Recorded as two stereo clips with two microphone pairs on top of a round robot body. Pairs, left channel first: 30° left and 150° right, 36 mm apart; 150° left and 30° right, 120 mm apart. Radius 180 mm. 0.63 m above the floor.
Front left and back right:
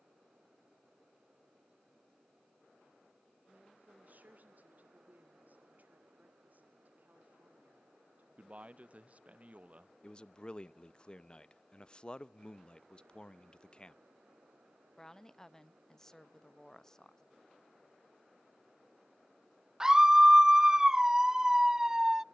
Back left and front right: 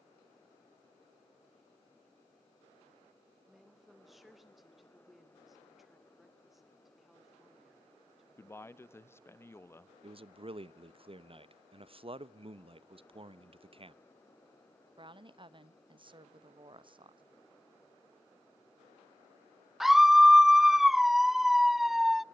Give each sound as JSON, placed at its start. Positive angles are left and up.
{"t": 3.5, "sound": "a woman speaking", "azimuth_deg": -120, "distance_m": 2.5}
{"t": 8.4, "sound": "a man speaking", "azimuth_deg": -150, "distance_m": 1.1}
{"t": 10.0, "sound": "a man speaking", "azimuth_deg": -30, "distance_m": 0.9}
{"t": 15.0, "sound": "a woman speaking", "azimuth_deg": -45, "distance_m": 1.2}
{"t": 19.8, "sound": "a scream", "azimuth_deg": -120, "distance_m": 0.5}